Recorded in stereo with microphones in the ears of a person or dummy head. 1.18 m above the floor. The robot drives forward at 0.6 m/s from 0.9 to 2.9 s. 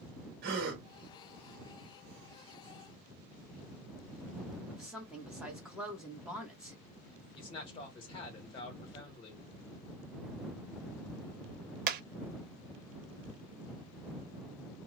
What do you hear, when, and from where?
0.4 s a gasp: 55° right (ahead or behind), 1.5 m
4.7 s a woman speaking: centre (ahead or behind), 1.4 m
7.3 s a man speaking: 30° left (ahead or behind), 1.8 m
11.9 s hammering: 45° right (ahead or behind), 0.5 m